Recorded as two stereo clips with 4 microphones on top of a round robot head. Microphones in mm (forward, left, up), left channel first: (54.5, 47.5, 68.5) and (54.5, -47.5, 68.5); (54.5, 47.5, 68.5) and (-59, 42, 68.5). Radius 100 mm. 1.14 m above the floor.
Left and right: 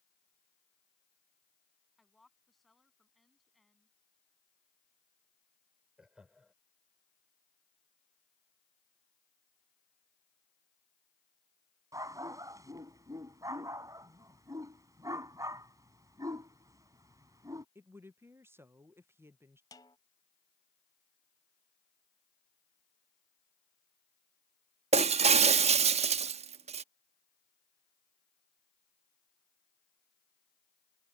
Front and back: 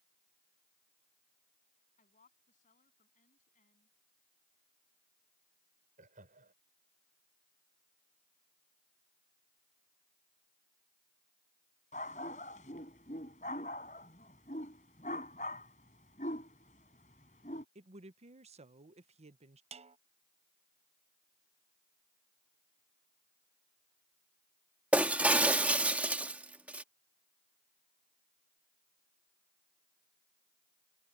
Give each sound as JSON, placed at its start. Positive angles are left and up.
{"t": 2.0, "sound": "a woman speaking", "azimuth_deg": 0}
{"t": 6.0, "sound": "laughter", "azimuth_deg": -175}
{"t": 11.9, "sound": "a dog barking", "azimuth_deg": -35}
{"t": 17.8, "sound": "a woman speaking", "azimuth_deg": -155}
{"t": 19.7, "sound": "a snare drum", "azimuth_deg": 155}
{"t": 24.9, "sound": "breaking glass", "azimuth_deg": -95}